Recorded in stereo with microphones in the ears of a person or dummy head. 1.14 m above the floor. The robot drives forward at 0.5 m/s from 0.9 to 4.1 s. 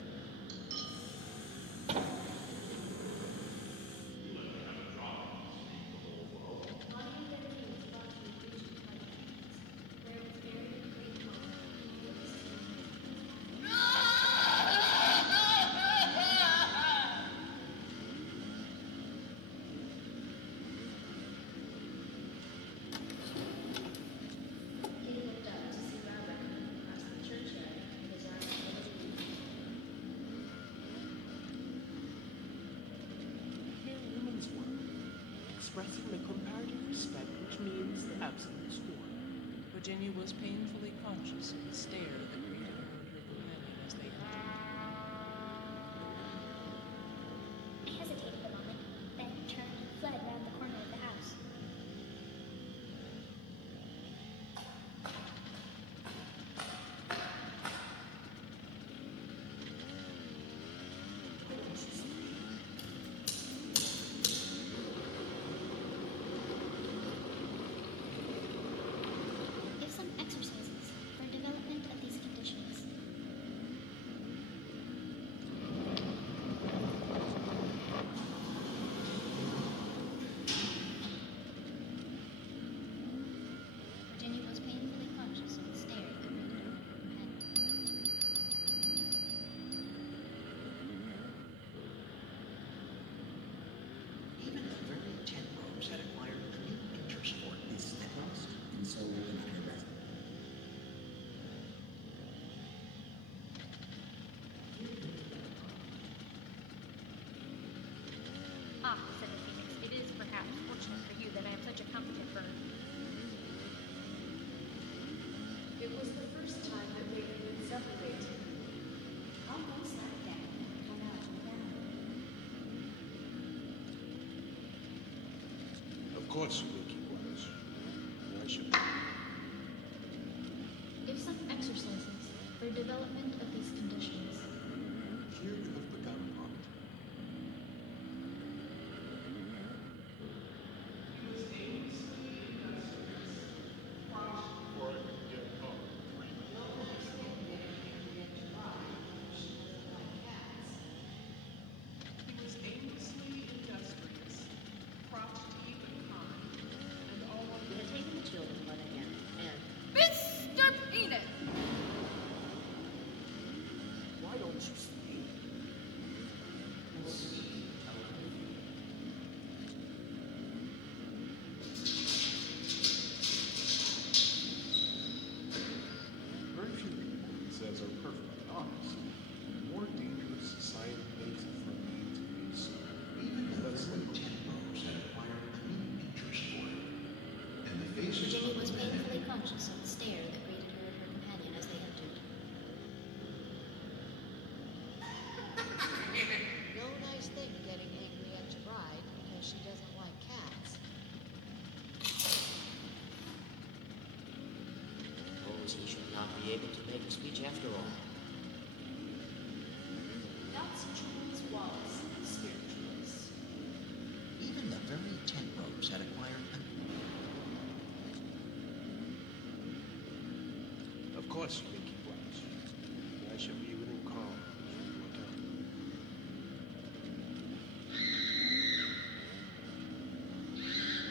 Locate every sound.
0.5 s cutlery clinking: 75° right (ahead or behind), 1.2 m
1.9 s a sliding door: 35° right (ahead or behind), 1.1 m; by 3.8 s 65° right (ahead or behind), 0.7 m
4.2 s a man speaking: 20° left (ahead or behind), 3 m
6.8 s a woman speaking: 30° left (ahead or behind), 5 m
13.6 s crying: 50° left (ahead or behind), 1.0 m
22.9 s a drawer: 65° left (ahead or behind), 0.6 m
25.0 s a woman speaking: 70° left (ahead or behind), 2 m
28.3 s a rattle: 15° left (ahead or behind), 2 m
33.8 s a woman speaking: 10° left (ahead or behind), 0.5 m
39.7 s a woman speaking: 60° left (ahead or behind), 0.6 m
44.2 s a trumpet: 50° left (ahead or behind), 1.4 m
47.9 s a woman speaking: 40° left (ahead or behind), 1.0 m
54.6 s footsteps: 30° right (ahead or behind), 2.5 m; by 57.8 s 10° left (ahead or behind), 4.5 m
61.4 s a man speaking: 50° right (ahead or behind), 4 m
62.8 s scissors: 80° left, 4 m
64.7 s boiling: 40° left (ahead or behind), 1.3 m
69.8 s a woman speaking: 30° left (ahead or behind), 0.9 m
75.4 s snoring: 55° left (ahead or behind), 0.9 m
78.1 s a sliding door: 50° left (ahead or behind), 4 m
84.1 s a woman speaking: 45° left (ahead or behind), 0.9 m
87.4 s a bell: 5° right (ahead or behind), 0.6 m
94.4 s a man speaking: 5° left (ahead or behind), 1.4 m
97.7 s a man speaking: 55° right (ahead or behind), 2 m
104.6 s a man speaking: 20° left (ahead or behind), 4.5 m
108.8 s a woman speaking: 60° left (ahead or behind), 0.6 m
115.8 s a woman speaking: 70° left (ahead or behind), 4.5 m
119.4 s a woman speaking: 25° left (ahead or behind), 3 m
126.1 s a man speaking: 30° left (ahead or behind), 0.6 m
128.7 s a clap: 65° left (ahead or behind), 1.0 m
131.1 s a woman speaking: 50° left (ahead or behind), 0.7 m
135.2 s a man speaking: 80° left, 1.3 m
141.1 s a woman speaking: 5° right (ahead or behind), 6 m
144.6 s a man speaking: 10° right (ahead or behind), 1.4 m
146.5 s a woman speaking: 15° left (ahead or behind), 4 m
152.3 s a woman speaking: 65° left (ahead or behind), 1.7 m
157.7 s a woman speaking: centre (ahead or behind), 1.3 m
159.9 s a shout: 70° left (ahead or behind), 0.6 m
161.4 s an explosion: 25° left (ahead or behind), 2 m
164.2 s a man speaking: 20° right (ahead or behind), 0.8 m
166.9 s a man speaking: 15° right (ahead or behind), 5.5 m
171.6 s crushing: 30° left (ahead or behind), 0.5 m
176.5 s a man speaking: 15° left (ahead or behind), 1.2 m
183.2 s a man speaking: 80° left, 2 m
188.2 s a woman speaking: 70° left (ahead or behind), 1.3 m
195.0 s laughter: 5° left (ahead or behind), 3 m
196.7 s a woman speaking: 20° left (ahead or behind), 0.6 m
202.0 s chewing: 80° left, 2.5 m
205.3 s a man speaking: 35° left (ahead or behind), 0.7 m
210.5 s a woman speaking: 75° left (ahead or behind), 2.5 m
214.4 s a man speaking: 20° left (ahead or behind), 0.6 m
216.7 s an explosion: 25° right (ahead or behind), 4.5 m
221.1 s a man speaking: 5° left (ahead or behind), 0.5 m
227.9 s a scream: 25° left (ahead or behind), 1.6 m